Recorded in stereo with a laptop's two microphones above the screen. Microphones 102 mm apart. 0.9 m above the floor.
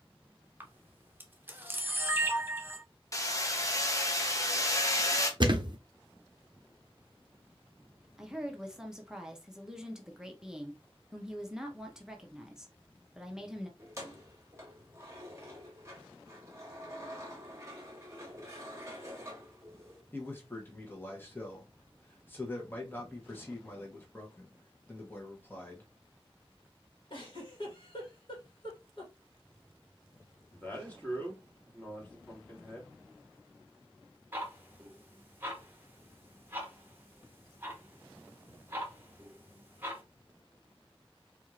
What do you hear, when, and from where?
0.6 s a camera shutter: 20° right (ahead or behind), 0.8 m
3.1 s hammering: 35° left (ahead or behind), 0.8 m
5.4 s a thud: 50° right (ahead or behind), 0.6 m
8.2 s a woman speaking: 5° right (ahead or behind), 0.7 m
13.8 s keys jangling: 30° right (ahead or behind), 1.0 m
20.1 s a man speaking: 20° left (ahead or behind), 0.9 m
27.1 s a giggle: 50° left (ahead or behind), 1.4 m
30.5 s a man speaking: 20° left (ahead or behind), 2.5 m
34.3 s ticking: 20° right (ahead or behind), 1.0 m